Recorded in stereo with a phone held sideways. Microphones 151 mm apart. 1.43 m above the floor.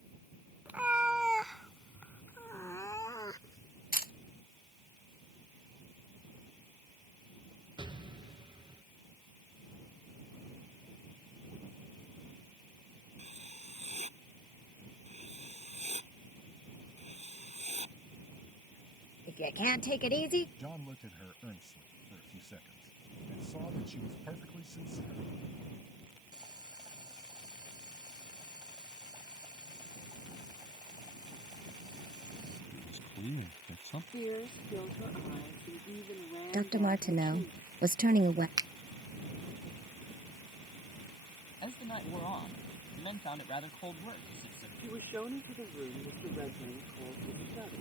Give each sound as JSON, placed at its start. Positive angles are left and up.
{"t": 0.7, "sound": "a cat meowing", "side_deg": -10}
{"t": 3.9, "sound": "a camera shutter", "side_deg": 85}
{"t": 7.8, "sound": "an explosion", "side_deg": -35}
{"t": 13.2, "sound": "writing", "side_deg": -55}
{"t": 19.3, "sound": "a woman speaking", "side_deg": 70}
{"t": 20.6, "sound": "a man speaking", "side_deg": 5}
{"t": 26.3, "sound": "boiling", "side_deg": -25}
{"t": 32.7, "sound": "a man speaking", "side_deg": 45}
{"t": 34.1, "sound": "a woman speaking", "side_deg": 35}
{"t": 36.5, "sound": "a woman speaking", "side_deg": -85}
{"t": 38.6, "sound": "a finger snap", "side_deg": -25}
{"t": 41.6, "sound": "a man speaking", "side_deg": 35}
{"t": 44.8, "sound": "a woman speaking", "side_deg": -15}